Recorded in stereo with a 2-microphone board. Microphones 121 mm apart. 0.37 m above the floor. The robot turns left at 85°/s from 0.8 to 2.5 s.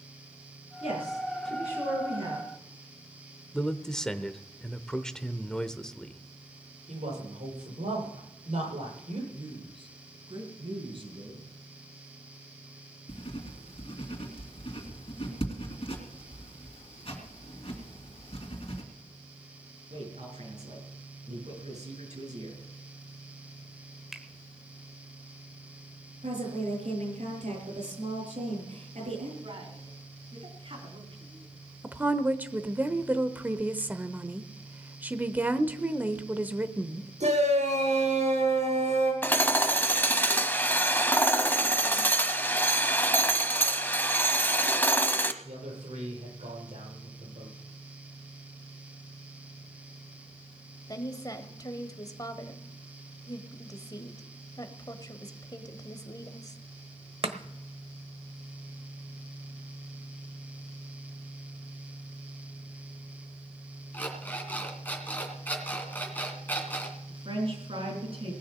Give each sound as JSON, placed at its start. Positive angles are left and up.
{"t": 0.8, "sound": "a woman speaking", "azimuth_deg": 60, "distance_m": 5.5}
{"t": 3.5, "sound": "a man speaking", "side_deg": 5, "distance_m": 0.8}
{"t": 6.9, "sound": "a woman speaking", "side_deg": -80, "distance_m": 9.5}
{"t": 9.3, "sound": "a man speaking", "side_deg": -45, "distance_m": 4.5}
{"t": 13.1, "sound": "writing", "side_deg": 50, "distance_m": 3.0}
{"t": 19.9, "sound": "a man speaking", "side_deg": -75, "distance_m": 6.0}
{"t": 24.1, "sound": "a finger snap", "side_deg": 0, "distance_m": 1.4}
{"t": 26.2, "sound": "a woman speaking", "side_deg": -75, "distance_m": 7.0}
{"t": 29.4, "sound": "a man speaking", "side_deg": -50, "distance_m": 3.5}
{"t": 31.8, "sound": "a woman speaking", "side_deg": -15, "distance_m": 0.9}
{"t": 37.2, "sound": "a shout", "side_deg": -75, "distance_m": 7.5}
{"t": 39.2, "sound": "hammering", "side_deg": 15, "distance_m": 0.8}
{"t": 45.4, "sound": "a man speaking", "side_deg": -80, "distance_m": 9.0}
{"t": 50.9, "sound": "a woman speaking", "side_deg": 35, "distance_m": 1.5}
{"t": 57.2, "sound": "chopping", "side_deg": -50, "distance_m": 1.1}
{"t": 63.9, "sound": "an alarm clock", "side_deg": 15, "distance_m": 2.5}
{"t": 67.1, "sound": "a woman speaking", "side_deg": -50, "distance_m": 5.5}